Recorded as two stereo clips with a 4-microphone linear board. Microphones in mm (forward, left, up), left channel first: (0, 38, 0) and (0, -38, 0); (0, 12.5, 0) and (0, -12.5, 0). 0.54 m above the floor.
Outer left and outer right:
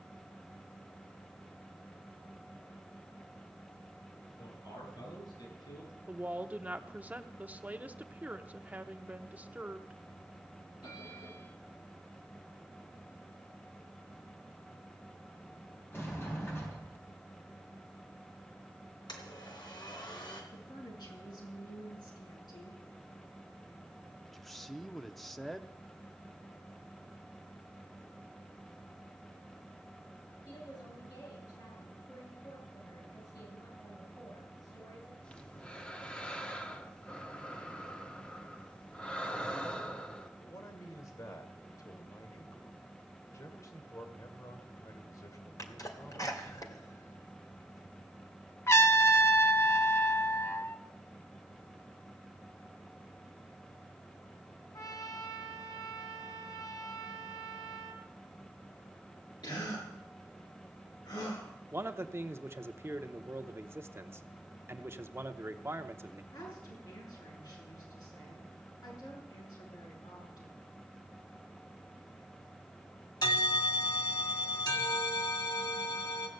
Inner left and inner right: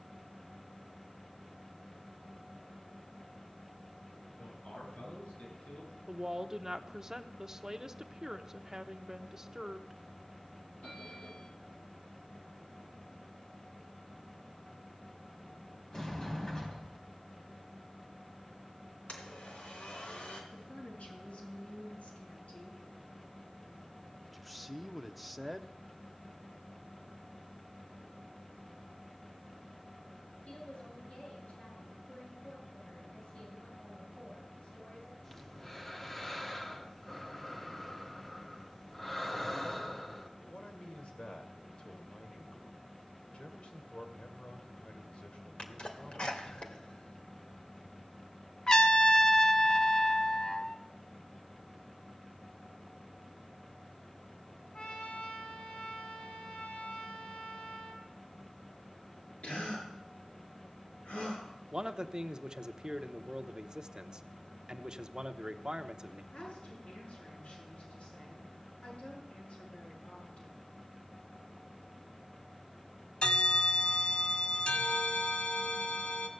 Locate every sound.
4.4 s a man speaking: 80° left, 8.5 m; by 5.9 s 70° left (ahead or behind), 8.5 m
6.1 s a woman speaking: 20° right (ahead or behind), 0.8 m
10.8 s a bell: 75° left (ahead or behind), 6.5 m
15.9 s a sliding door: 35° left (ahead or behind), 3.5 m
19.1 s a blender: 70° left (ahead or behind), 3 m
20.5 s a woman speaking: 75° left (ahead or behind), 7 m
24.2 s a man speaking: 5° left (ahead or behind), 0.7 m
30.4 s a woman speaking: 65° left (ahead or behind), 8 m
35.2 s breathing: 15° left (ahead or behind), 1.2 m
40.4 s a man speaking: 50° left (ahead or behind), 2 m
45.6 s a sneeze: 50° left (ahead or behind), 2 m
48.7 s a trumpet: 35° left (ahead or behind), 0.8 m
54.7 s a trumpet: 55° left (ahead or behind), 2.0 m
59.4 s a gasp: 75° left (ahead or behind), 9.5 m
61.7 s a man speaking: 35° right (ahead or behind), 0.7 m
66.3 s a woman speaking: 60° left (ahead or behind), 7 m
73.2 s a bell: 70° left (ahead or behind), 1.7 m